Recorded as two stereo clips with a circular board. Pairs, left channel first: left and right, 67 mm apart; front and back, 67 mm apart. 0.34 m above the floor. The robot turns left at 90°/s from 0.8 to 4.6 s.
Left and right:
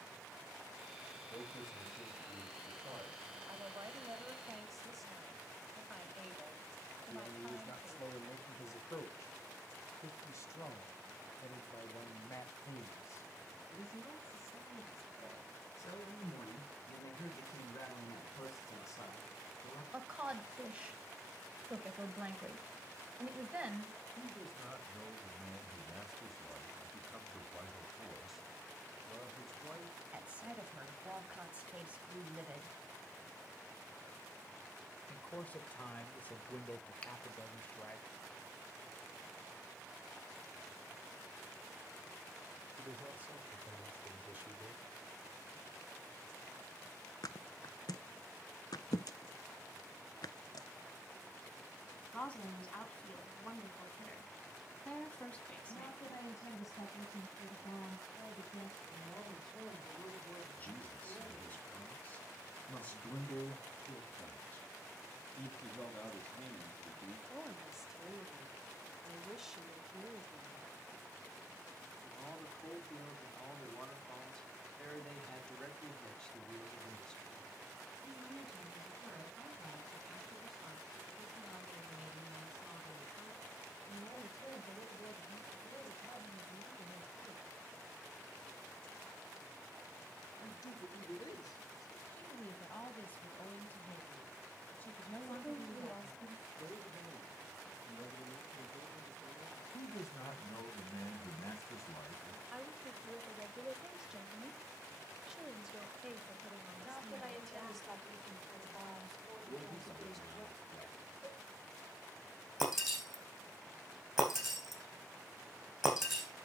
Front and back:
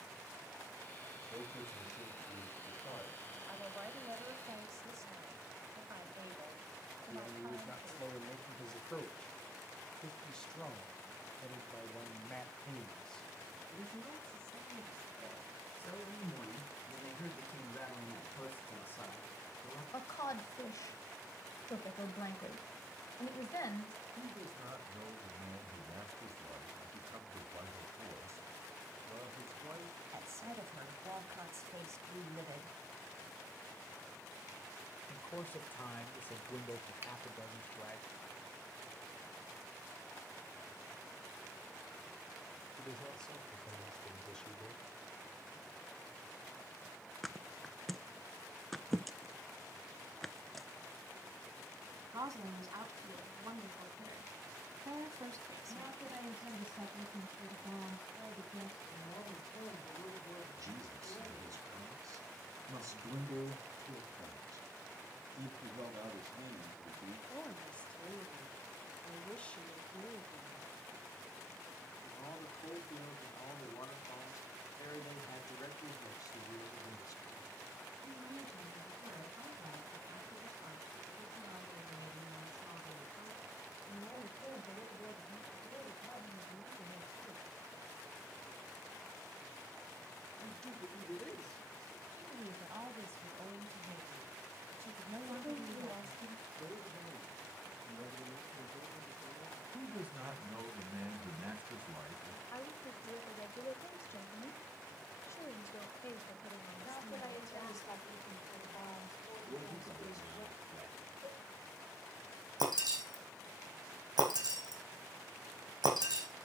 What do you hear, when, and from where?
1.3 s a man speaking: 85° left, 8.5 m; by 3.4 s 100° right, 8.5 m
3.5 s a woman speaking: 80° right, 1.5 m; by 8.1 s straight behind, 1.5 m
7.1 s a man speaking: 75° left, 2 m
13.7 s a woman speaking: 125° left, 5 m
15.8 s a man speaking: 55° left, 3.5 m
19.9 s a woman speaking: 15° right, 1.8 m
24.2 s a man speaking: 175° right, 1.4 m
30.1 s a woman speaking: 155° right, 1.8 m
35.1 s a man speaking: 40° left, 1.0 m
37.0 s a finger snap: 150° left, 1.4 m
42.8 s a man speaking: 65° right, 1.1 m
47.2 s a thud: 90° left, 0.6 m
52.1 s a woman speaking: 160° left, 2.5 m
55.7 s a woman speaking: 115° left, 3 m
58.9 s a woman speaking: 10° left, 2.5 m
60.6 s a man speaking: 155° left, 4 m
65.6 s a man speaking: 160° left, 3.5 m
67.3 s a woman speaking: 15° right, 1.3 m
72.0 s a man speaking: 15° left, 2 m
78.0 s a woman speaking: straight behind, 3.5 m
83.9 s a woman speaking: 70° left, 4.5 m
90.4 s a man speaking: 80° left, 5 m
92.1 s a woman speaking: 145° left, 1.6 m
95.2 s a woman speaking: 175° left, 7.5 m
96.6 s a man speaking: 140° left, 5.5 m
99.7 s a man speaking: 120° left, 2 m
102.5 s a woman speaking: 15° right, 1.1 m
106.8 s a woman speaking: straight ahead, 2.5 m
109.5 s a man speaking: 135° left, 4 m
111.2 s a cowbell: 155° left, 4.5 m
112.6 s breaking glass: 175° right, 3.5 m